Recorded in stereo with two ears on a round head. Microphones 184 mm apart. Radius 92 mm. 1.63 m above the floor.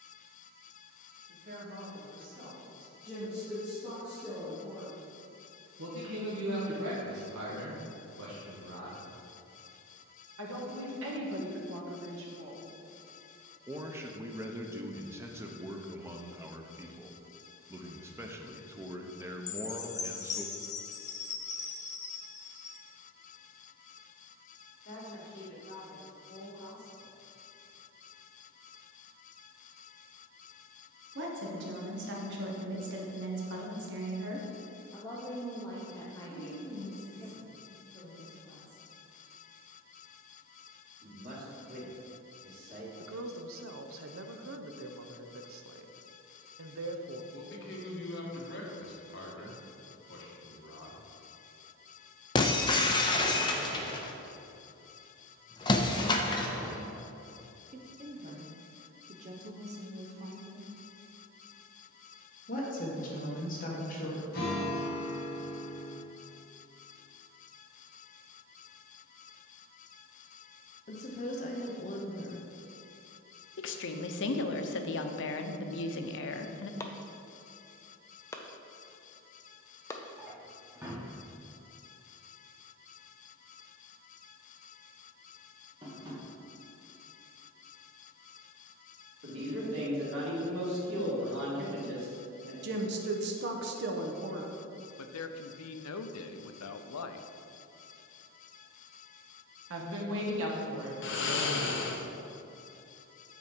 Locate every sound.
1.3 s a woman speaking: 40° right (ahead or behind), 2 m
3.0 s a woman speaking: 15° left (ahead or behind), 2.5 m
5.8 s a man speaking: 75° right (ahead or behind), 1.4 m
10.4 s a woman speaking: 70° right (ahead or behind), 1.6 m
13.7 s a man speaking: 15° right (ahead or behind), 0.6 m
19.5 s a chime: 35° left (ahead or behind), 0.6 m
24.9 s a woman speaking: 45° left (ahead or behind), 2.5 m
31.1 s a woman speaking: 60° right (ahead or behind), 1.5 m
34.9 s a woman speaking: 15° left (ahead or behind), 0.8 m
36.3 s a woman speaking: 20° left (ahead or behind), 2.5 m
41.0 s a man speaking: 45° right (ahead or behind), 2.5 m
43.0 s a woman speaking: 70° right (ahead or behind), 0.7 m
47.3 s a man speaking: 55° left (ahead or behind), 1.5 m
52.4 s breaking glass: 20° left (ahead or behind), 0.7 m
57.7 s a woman speaking: 35° right (ahead or behind), 0.9 m
62.5 s a woman speaking: 40° left (ahead or behind), 1.6 m
64.3 s a guitar: 50° left (ahead or behind), 1.9 m
70.9 s a woman speaking: 35° left (ahead or behind), 0.7 m
73.6 s a woman speaking: 65° left (ahead or behind), 0.7 m
76.8 s chopping: 15° left (ahead or behind), 0.5 m
80.2 s a drawer: 10° right (ahead or behind), 1.6 m
85.8 s tapping: 20° right (ahead or behind), 1.7 m
89.2 s a man speaking: 70° right (ahead or behind), 2.5 m
92.6 s a woman speaking: 55° right (ahead or behind), 0.8 m
95.0 s a man speaking: 85° left, 0.6 m
99.7 s a woman speaking: 75° right (ahead or behind), 1.6 m
101.0 s snoring: 60° left (ahead or behind), 0.8 m